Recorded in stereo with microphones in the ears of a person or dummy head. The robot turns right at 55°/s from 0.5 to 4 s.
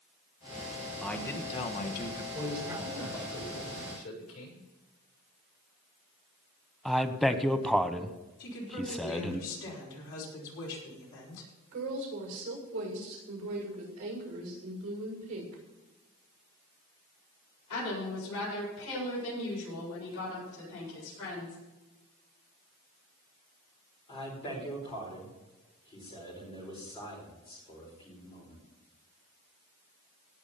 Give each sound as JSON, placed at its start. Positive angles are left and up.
{"t": 1.0, "sound": "a man speaking", "azimuth_deg": 0, "distance_m": 1.5}
{"t": 2.3, "sound": "a man speaking", "azimuth_deg": -15, "distance_m": 7.5}
{"t": 6.8, "sound": "a man speaking", "side_deg": 5, "distance_m": 0.9}
{"t": 8.4, "sound": "a woman speaking", "side_deg": 85, "distance_m": 5.5}
{"t": 11.7, "sound": "a woman speaking", "side_deg": -45, "distance_m": 6.5}
{"t": 17.7, "sound": "a woman speaking", "side_deg": 85, "distance_m": 7.5}
{"t": 24.1, "sound": "a man speaking", "side_deg": 30, "distance_m": 4.5}